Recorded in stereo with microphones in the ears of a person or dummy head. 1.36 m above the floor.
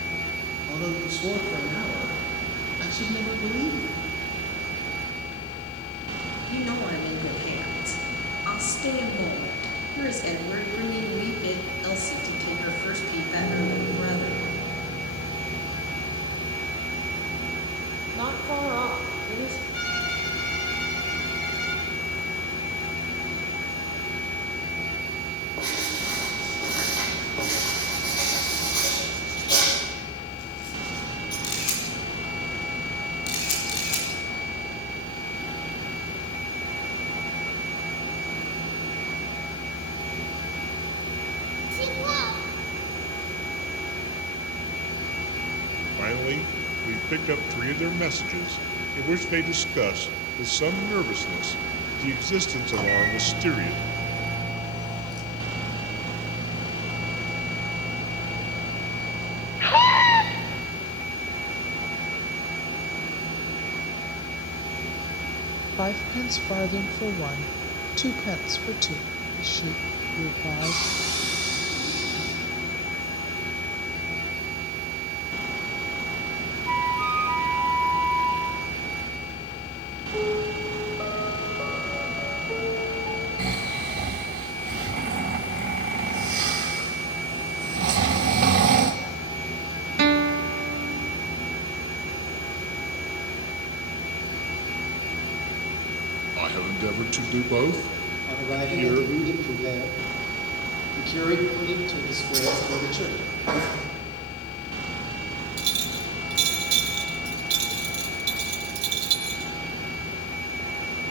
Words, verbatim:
Although you swore for an hour, I should never believe you. You know I'm in good hands. I'll stay a moment. Here is Edward bringing wee bit Elsie to take her first peep at her little brother. Not far off. It is. Finally, we picked up three of their messages in which they discussed, with some nervousness, the existence of our mysterious. Five pence farthing for one, two pence for two, the sheep replied. I have endeavored to do both. On arriving Here. at the Rue de Prouvaire, the curate pointed to the square for the church.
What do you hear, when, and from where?
0.7 s a man speaking: 10° right (ahead or behind), 2.5 m
6.5 s a woman speaking: 75° left (ahead or behind), 3.5 m
13.4 s a piano: 75° left (ahead or behind), 5 m
18.1 s a woman speaking: 30° right (ahead or behind), 2.5 m
19.7 s a violin: 70° left (ahead or behind), 4.5 m
25.6 s writing: 25° left (ahead or behind), 6.5 m
31.4 s a camera shutter: 65° left (ahead or behind), 5 m
41.7 s a child speaking: 70° right (ahead or behind), 2 m
46.0 s a man speaking: 50° right (ahead or behind), 1.0 m
52.7 s a microwave: 20° right (ahead or behind), 1.4 m
59.6 s a scream: 15° left (ahead or behind), 0.6 m
65.8 s a woman speaking: 20° left (ahead or behind), 0.6 m
70.6 s a cupboard door: 35° left (ahead or behind), 8.5 m
76.7 s a flute: 10° right (ahead or behind), 0.7 m
80.1 s a piano: 5° right (ahead or behind), 4.5 m
83.4 s snoring: 40° right (ahead or behind), 1.2 m
90.0 s a guitar: 50° right (ahead or behind), 0.6 m
96.4 s a man speaking: 50° right (ahead or behind), 1.5 m
98.3 s a man speaking: 20° left (ahead or behind), 4 m
102.3 s a thud: 20° right (ahead or behind), 7 m
105.6 s a clink: 60° right (ahead or behind), 2.5 m